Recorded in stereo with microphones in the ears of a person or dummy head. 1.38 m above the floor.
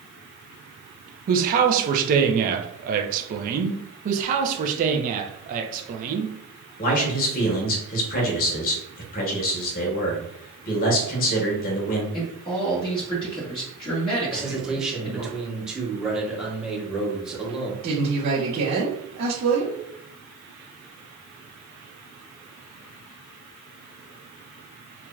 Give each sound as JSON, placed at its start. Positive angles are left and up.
{"t": 1.3, "sound": "a man speaking", "side_deg": -50, "distance_m": 0.8}
{"t": 4.0, "sound": "a man speaking", "side_deg": -45, "distance_m": 0.8}
{"t": 6.8, "sound": "a man speaking", "side_deg": 40, "distance_m": 1.5}
{"t": 12.1, "sound": "a man speaking", "side_deg": 20, "distance_m": 1.6}
{"t": 14.3, "sound": "a man speaking", "side_deg": -10, "distance_m": 1.3}
{"t": 17.8, "sound": "a woman speaking", "side_deg": -55, "distance_m": 1.4}